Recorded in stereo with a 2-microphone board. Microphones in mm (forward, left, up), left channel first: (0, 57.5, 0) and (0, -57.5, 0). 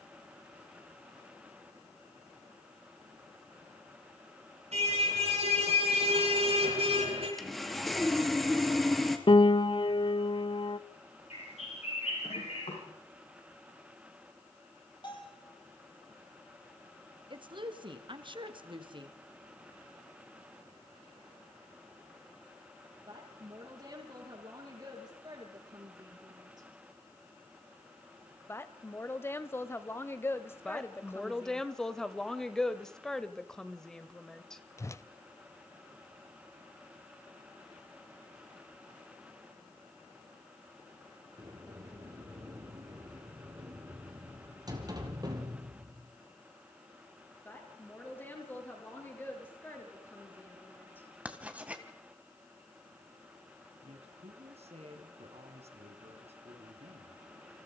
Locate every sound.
4.7 s a car horn: 70° right (ahead or behind), 9.5 m; by 7.3 s 55° right (ahead or behind), 9.5 m
7.4 s sawing: centre (ahead or behind), 2.5 m
9.3 s a piano: 45° left (ahead or behind), 0.7 m
11.3 s a bird: 65° left (ahead or behind), 8 m
15.0 s a bell: 45° left (ahead or behind), 9 m
17.3 s a woman speaking: 45° right (ahead or behind), 2.0 m
23.1 s a woman speaking: 35° right (ahead or behind), 6.5 m
28.5 s a woman speaking: 20° left (ahead or behind), 1.6 m
30.6 s a woman speaking: 5° left (ahead or behind), 1.6 m
34.8 s a whoosh: 25° left (ahead or behind), 0.6 m
41.4 s a sliding door: 35° right (ahead or behind), 3.5 m
47.5 s a woman speaking: 15° left (ahead or behind), 7 m
51.2 s writing: 10° right (ahead or behind), 2 m
53.8 s a woman speaking: 65° right (ahead or behind), 4 m